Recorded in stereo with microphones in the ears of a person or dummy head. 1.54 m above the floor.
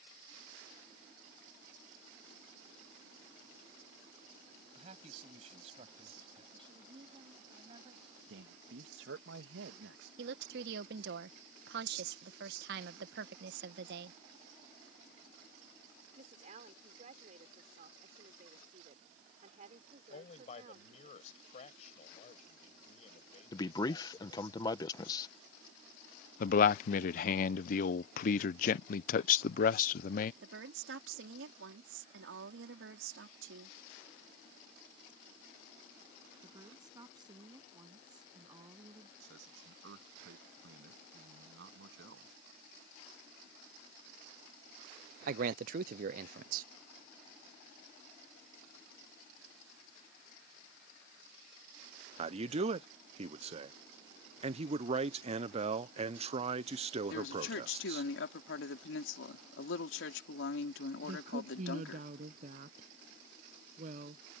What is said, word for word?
A happy solution struck his head. Damn, beasts hurt my head next. He looked through the open door, conscious for the first time of the perfectness of the day. Missus Allen congratulated herself as soon as they were seated on having preserved only by the merest fractional margin degree of evade. To be brief and come to my business. The black mitted hand of the old pleader gently touched the breast of the man. The birds stopped singing at once, and all the other birds stopped too. The birds stopped singing at once, and all the other birds says it's an Earth-type planet and not much else. I grant the truth of your inference. How do you do it? He would say. And he would write Annabelle and try to still There's her protests. There's a church, too, on the upper part of the peninsula. A little church belonging to an order called the Dunker. No doubt of that. Well,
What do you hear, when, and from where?
4.8 s a man speaking: 40° right (ahead or behind)
6.5 s a woman speaking: 30° right (ahead or behind)
8.3 s a man speaking: 80° right
10.2 s a woman speaking: 70° right (ahead or behind)
16.2 s a woman speaking: 45° right (ahead or behind)
20.1 s a man speaking: 40° left (ahead or behind)
23.5 s a man speaking: 20° left (ahead or behind)
26.4 s a man speaking: 50° left (ahead or behind)
30.4 s a woman speaking: 85° right
36.4 s a woman speaking: 25° right (ahead or behind)
39.2 s a man speaking: 75° right (ahead or behind)
45.3 s a man speaking: 55° right (ahead or behind)
52.2 s a man speaking: 35° right (ahead or behind)
57.1 s a woman speaking: 80° left
61.0 s a woman speaking: 50° right (ahead or behind)